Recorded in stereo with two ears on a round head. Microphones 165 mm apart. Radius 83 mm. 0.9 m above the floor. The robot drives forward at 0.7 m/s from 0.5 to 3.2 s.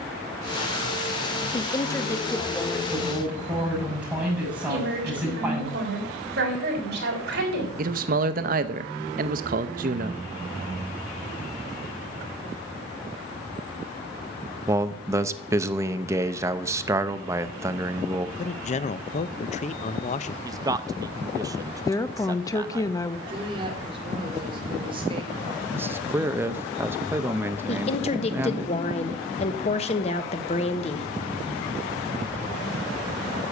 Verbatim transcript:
The interdicted The report entwined itself emerged as in if one by corner, for I heard him shout, "Prendon!" It was smaller than either, and was called Juno. While thus busily engaged, I was startled by a thundering roll. Could a general quote retreat on Washington? He's got to be conditioned. Thereupon, Turkey and I would It's clear if, as Plato maintained, he interdicted wine and portioned out the brandy.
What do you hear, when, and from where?
1.5 s a woman speaking: 25° left (ahead or behind), 0.5 m; by 2.8 s 10° left (ahead or behind), 1.3 m
2.9 s a woman speaking: 10° right (ahead or behind), 6 m
4.7 s a woman speaking: 60° right (ahead or behind), 4 m
7.8 s a man speaking: 45° right (ahead or behind), 0.6 m
14.7 s a man speaking: 15° right (ahead or behind), 0.7 m
18.4 s a man speaking: 40° left (ahead or behind), 0.5 m
20.4 s a man speaking: 20° right (ahead or behind), 0.6 m
21.9 s a woman speaking: 20° left (ahead or behind), 0.7 m
23.3 s a woman speaking: 30° right (ahead or behind), 2.5 m
25.7 s a man speaking: 10° right (ahead or behind), 0.7 m
27.7 s a woman speaking: 35° left (ahead or behind), 1.0 m